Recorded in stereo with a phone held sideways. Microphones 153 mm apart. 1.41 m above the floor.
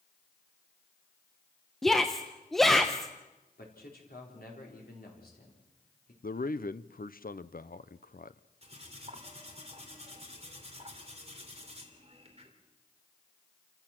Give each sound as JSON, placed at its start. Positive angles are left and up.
{"t": 1.8, "sound": "a shout", "side_deg": 0, "distance_m": 0.9}
{"t": 3.6, "sound": "a man speaking", "side_deg": 85, "distance_m": 4.5}
{"t": 6.2, "sound": "a man speaking", "side_deg": 70, "distance_m": 0.7}
{"t": 8.6, "sound": "cutlery clinking", "side_deg": -40, "distance_m": 2.5}